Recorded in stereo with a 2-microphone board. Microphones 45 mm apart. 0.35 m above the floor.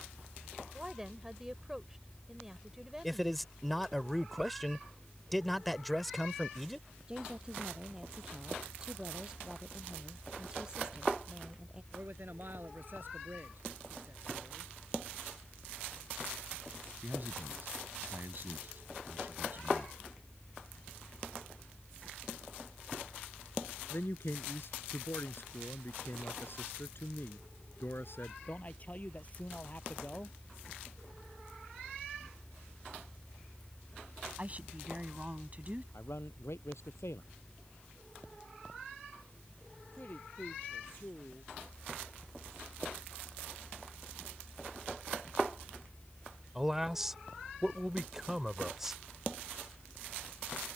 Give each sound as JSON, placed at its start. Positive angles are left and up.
{"t": 0.7, "sound": "a woman speaking", "side_deg": -10}
{"t": 3.0, "sound": "a man speaking", "side_deg": 0}
{"t": 7.1, "sound": "a woman speaking", "side_deg": -15}
{"t": 11.9, "sound": "a man speaking", "side_deg": -50}
{"t": 17.0, "sound": "a man speaking", "side_deg": -50}
{"t": 23.9, "sound": "a man speaking", "side_deg": 60}
{"t": 28.5, "sound": "a man speaking", "side_deg": 35}
{"t": 34.4, "sound": "a woman speaking", "side_deg": -35}
{"t": 35.9, "sound": "a man speaking", "side_deg": 80}
{"t": 40.0, "sound": "a woman speaking", "side_deg": 45}
{"t": 46.5, "sound": "a man speaking", "side_deg": -10}